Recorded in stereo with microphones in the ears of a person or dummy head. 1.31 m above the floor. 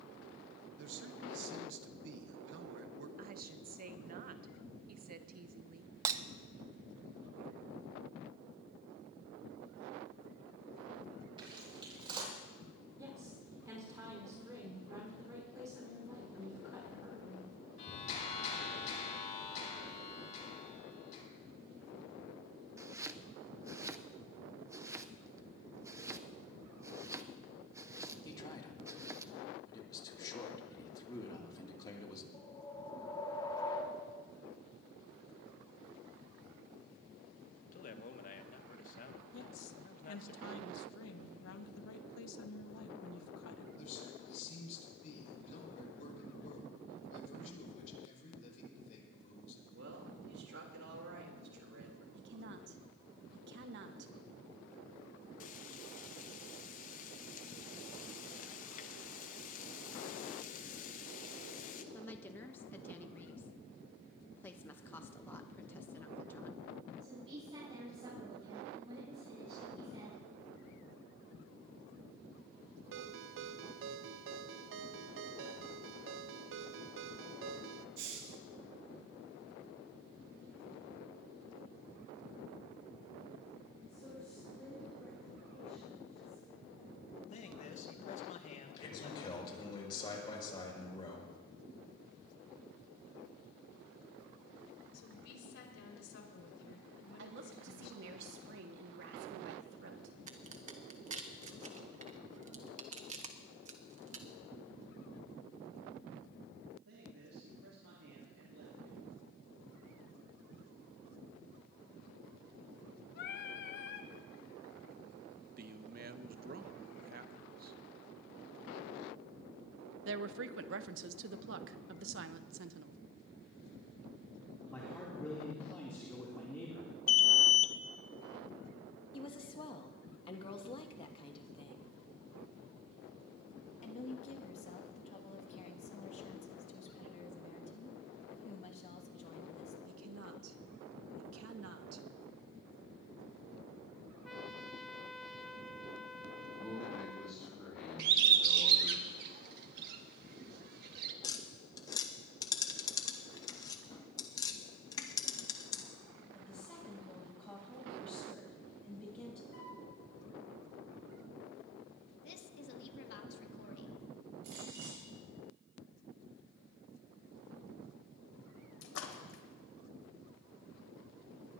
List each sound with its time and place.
0.8 s a man speaking: 70° right (ahead or behind), 1.1 m
3.2 s a woman speaking: 55° right (ahead or behind), 0.7 m
6.0 s breaking glass: 15° right (ahead or behind), 0.7 m
11.4 s footsteps: 20° right (ahead or behind), 9 m
13.0 s a woman speaking: 15° right (ahead or behind), 4.5 m
17.8 s a clap: 50° left (ahead or behind), 9.5 m
22.8 s chopping: 10° right (ahead or behind), 0.7 m
28.2 s a man speaking: 25° left (ahead or behind), 2.5 m
32.3 s a whoosh: 15° left (ahead or behind), 1.8 m
37.6 s a man speaking: 40° left (ahead or behind), 0.9 m
39.3 s a woman speaking: 80° left, 1.4 m
43.8 s a man speaking: 50° left (ahead or behind), 6 m
49.7 s a man speaking: 75° right (ahead or behind), 3 m
52.1 s a woman speaking: 65° right (ahead or behind), 0.9 m
55.4 s frying: 40° left (ahead or behind), 0.8 m
61.9 s a woman speaking: 20° left (ahead or behind), 0.7 m
67.0 s a woman speaking: 25° right (ahead or behind), 7.5 m
72.9 s a ringtone: 70° right (ahead or behind), 0.6 m
78.0 s a hiss: 65° right (ahead or behind), 1.4 m
83.9 s a woman speaking: 5° left (ahead or behind), 3.5 m
87.3 s a man speaking: 35° left (ahead or behind), 1.6 m
88.8 s a man speaking: 35° left (ahead or behind), 6 m
94.9 s a woman speaking: 75° left (ahead or behind), 4.5 m
97.2 s a woman speaking: 65° right (ahead or behind), 1.8 m
100.3 s a crack: 45° right (ahead or behind), 0.9 m
106.8 s a man speaking: 85° right, 2.5 m
113.2 s singing: 60° left (ahead or behind), 1.2 m
115.6 s a man speaking: 40° right (ahead or behind), 0.6 m
120.0 s a woman speaking: 60° right (ahead or behind), 0.8 m
124.7 s a man speaking: 5° left (ahead or behind), 2.5 m
127.1 s an alarm: 35° left (ahead or behind), 0.7 m
129.1 s a woman speaking: 25° left (ahead or behind), 1.2 m
133.8 s a woman speaking: 35° left (ahead or behind), 1.5 m
139.8 s a woman speaking: 75° right (ahead or behind), 1.3 m
144.2 s a trumpet: 5° right (ahead or behind), 0.7 m
146.6 s a man speaking: 10° left (ahead or behind), 3.5 m
148.0 s a bird: 55° right (ahead or behind), 1.4 m
151.2 s tapping: 15° left (ahead or behind), 0.9 m
156.3 s a woman speaking: 10° left (ahead or behind), 8 m
159.5 s a flute: 55° left (ahead or behind), 7.5 m
162.2 s a woman speaking: 65° left (ahead or behind), 2.0 m
164.4 s a clink: 60° right (ahead or behind), 9 m
168.8 s a splash: 70° left (ahead or behind), 2.5 m